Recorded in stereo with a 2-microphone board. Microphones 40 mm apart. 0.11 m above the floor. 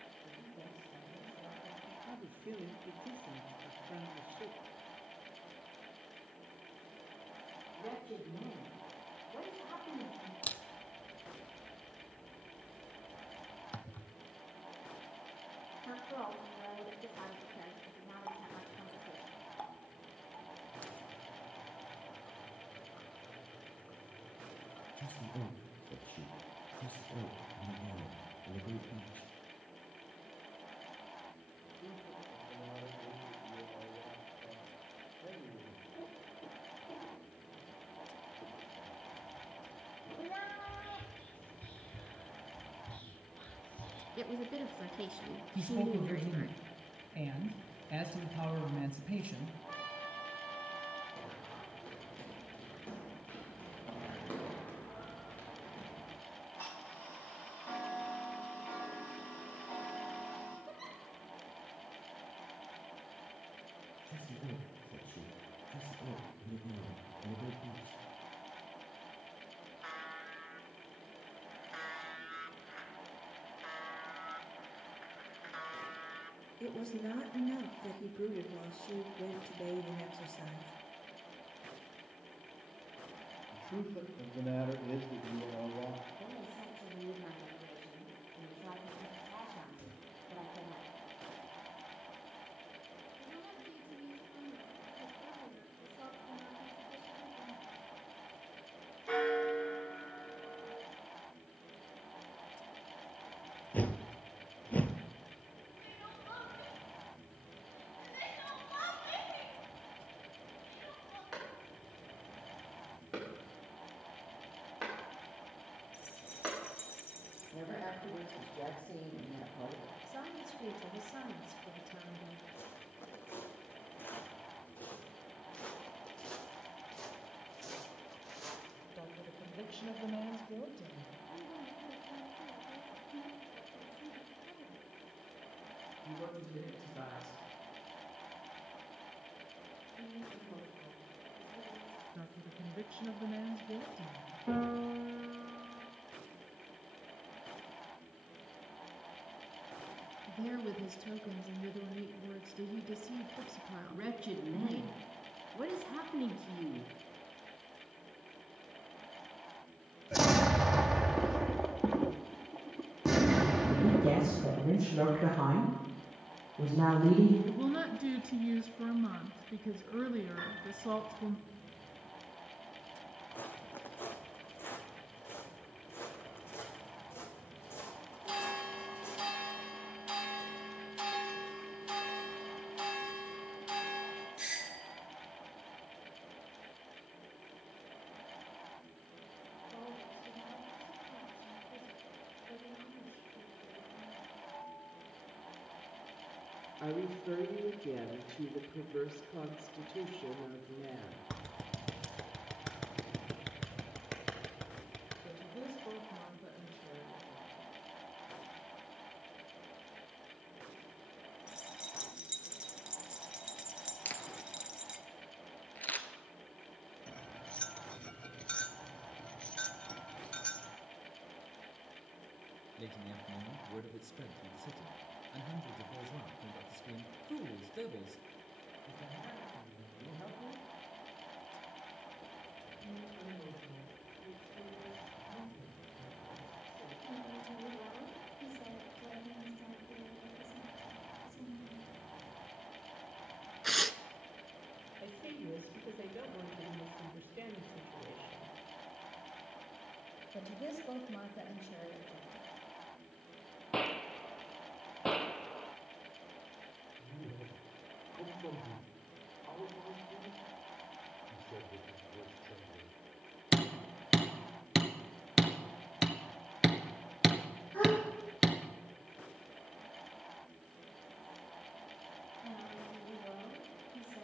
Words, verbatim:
How do you feel intuition from the ship? Wretched man, what is happening to you? After all, when you are able to decide to care, it did not accept much complication. Just the earth, said she. Just the earth and the air and the great beach. It was a bit of flirtation. He she spoke of Virginia, and, as to the power of emancipation, just the earth, said she, just the earth and the air and the great beach. It was not enough that he brooded while she went to bathe and exercise. The truth of the matter is that you are alive. They may sent to renew my liberation, and you shall put a sash on me, but I cannot. I will not be to use hunger, but earlier the salt will not be sufficiently done. Never afterwards was Jack seen in that part of it. Silence, Rachel, the silence for the time being. Done with a conviction of the man's guilt, and I'm going to put a clean seal to his commitment for exceeding evidence. We go to the exercise. Be remorseful. This is start with a conviction of the man's guilt, and there, with his tokens and with ornate words, did he deceive Hypsipyle. Wretched man, what is happening to you? Did he guess that Lynch lurked behind? Was now leading? It will not do to use for a month, because earlier the salts will... Baldos was not a little surprised and puzzled, for the homage paid was beyond measure. I refer you again to the perverse constitution of man. So to this both Martha and Cherry objected. Late in the afternoon, word of it spread through the city, and hundreds of bourgeois called out to scream, "Fools! Devils!" Mister Harrison, will you help me? Be unemotional. The experienced nothing at first, save... I went to Raoul. He said whatever Mister Alfieri wrote the secretary office will know. I say this because I don't want you to misunderstand the situation. But to this both Martha and Cherry objected. You have come from him. How was to you? He said with his voice trembling. And I went to Rouault. He said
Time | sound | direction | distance
0.2 | a woman speaking | centre (ahead or behind) | 4.5 m
1.8 | a man speaking | 40° right (ahead or behind) | 1.5 m
7.8 | a man speaking | 45° left (ahead or behind) | 8 m
10.4 | a camera shutter | 45° left (ahead or behind) | 0.6 m
15.8 | a woman speaking | 45° left (ahead or behind) | 5.5 m
18.3 | a running tap | 35° left (ahead or behind) | 0.9 m
25.0 | a man speaking | 40° left (ahead or behind) | 2.5 m
31.6 | a man speaking | 40° left (ahead or behind) | 3 m
35.9 | a cat meowing | 55° left (ahead or behind) | 2.0 m
40.6 | whispering | 35° left (ahead or behind) | 1.5 m
44.2 | a woman speaking | 25° right (ahead or behind) | 1.3 m
45.5 | a man speaking | 30° right (ahead or behind) | 1.8 m
49.7 | a trumpet | 40° left (ahead or behind) | 6.5 m
51.2 | running footsteps | 20° left (ahead or behind) | 2.5 m
56.2 | ticking | 65° left (ahead or behind) | 9 m
60.7 | a giggle | centre (ahead or behind) | 3 m
64.1 | a man speaking | 40° left (ahead or behind) | 3 m
69.8 | a buzzer | 5° right (ahead or behind) | 1.1 m
76.6 | a woman speaking | 20° left (ahead or behind) | 2 m
83.5 | a man speaking | 25° left (ahead or behind) | 2.5 m
86.2 | a woman speaking | 5° right (ahead or behind) | 8.5 m
89.8 | a squeak | 30° right (ahead or behind) | 6 m
93.2 | a woman speaking | 25° right (ahead or behind) | 4 m
99.1 | a bell | 25° left (ahead or behind) | 1.2 m
103.7 | a whoosh | 40° left (ahead or behind) | 0.9 m
105.8 | crying | 65° left (ahead or behind) | 6 m
111.3 | a clap | 5° left (ahead or behind) | 10 m
115.9 | keys jangling | 75° left (ahead or behind) | 3.5 m
117.5 | a woman speaking | 35° left (ahead or behind) | 4.5 m
120.1 | a woman speaking | 15° right (ahead or behind) | 4.5 m
122.5 | footsteps | 80° left | 3 m
128.9 | a woman speaking | 20° left (ahead or behind) | 3 m
131.3 | a woman speaking | 70° left (ahead or behind) | 3 m
136.1 | a man speaking | 15° left (ahead or behind) | 6 m
140.0 | a woman speaking | 40° left (ahead or behind) | 6 m
142.1 | a woman speaking | 25° right (ahead or behind) | 1.2 m
144.5 | a piano | 20° right (ahead or behind) | 8 m
150.3 | a woman speaking | 15° right (ahead or behind) | 1.4 m
153.9 | a man speaking | 25° right (ahead or behind) | 1.8 m
160.1 | an explosion | 5° right (ahead or behind) | 1.2 m
163.7 | a woman speaking | 15° right (ahead or behind) | 4.5 m
167.4 | a woman speaking | 25° right (ahead or behind) | 1.4 m
170.4 | a piano | 40° left (ahead or behind) | 7 m
173.3 | footsteps | 50° left (ahead or behind) | 1.5 m
178.2 | a bell | 20° right (ahead or behind) | 3.5 m
184.4 | a doorbell | 20° right (ahead or behind) | 2.5 m
189.7 | a woman speaking | 65° left (ahead or behind) | 5 m
194.4 | a ringtone | 15° left (ahead or behind) | 1.9 m
196.8 | a woman speaking | centre (ahead or behind) | 1.8 m
201.3 | a clap | 15° left (ahead or behind) | 1.5 m
205.2 | a woman speaking | 20° right (ahead or behind) | 3.5 m
211.5 | keys jangling | 20° right (ahead or behind) | 1.1 m
214.1 | a camera shutter | 45° left (ahead or behind) | 1.3 m
217.1 | cutlery clinking | 30° left (ahead or behind) | 0.8 m
222.8 | a man speaking | 5° right (ahead or behind) | 1.4 m
228.9 | a man speaking | 65° left (ahead or behind) | 4.5 m
232.8 | a woman speaking | 65° left (ahead or behind) | 9 m
237.0 | a woman speaking | 5° left (ahead or behind) | 6.5 m
243.6 | tearing paper | centre (ahead or behind) | 0.6 m
245.0 | a woman speaking | 50° right (ahead or behind) | 3 m
250.3 | a woman speaking | 40° left (ahead or behind) | 3.5 m
253.7 | a gunshot | 10° left (ahead or behind) | 0.5 m
257.0 | a man speaking | 25° left (ahead or behind) | 3 m
263.5 | hammering | centre (ahead or behind) | 1.3 m
267.7 | a gasp | 40° left (ahead or behind) | 7.5 m
272.4 | a woman speaking | 60° left (ahead or behind) | 5.5 m